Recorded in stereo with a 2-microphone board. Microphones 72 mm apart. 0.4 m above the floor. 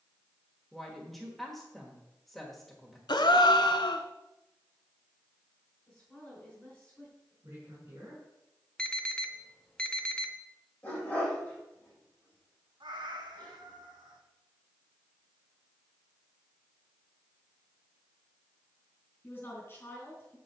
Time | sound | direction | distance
0.7 | a woman speaking | 5° left (ahead or behind) | 1.4 m
3.1 | a gasp | 75° left (ahead or behind) | 0.7 m
5.9 | a woman speaking | 15° left (ahead or behind) | 4.5 m
7.4 | a man speaking | 35° right (ahead or behind) | 4 m
8.8 | an alarm | 15° left (ahead or behind) | 0.7 m
10.8 | a dog barking | 15° left (ahead or behind) | 5 m
12.8 | a cat meowing | 85° right | 1.2 m
19.2 | a woman speaking | 25° left (ahead or behind) | 4 m